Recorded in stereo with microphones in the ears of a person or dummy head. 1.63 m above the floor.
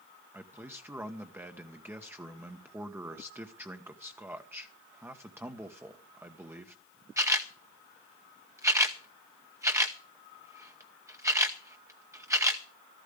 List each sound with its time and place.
0.3 s a man speaking: 10° right (ahead or behind), 1.0 m
7.2 s a camera shutter: 20° right (ahead or behind), 0.8 m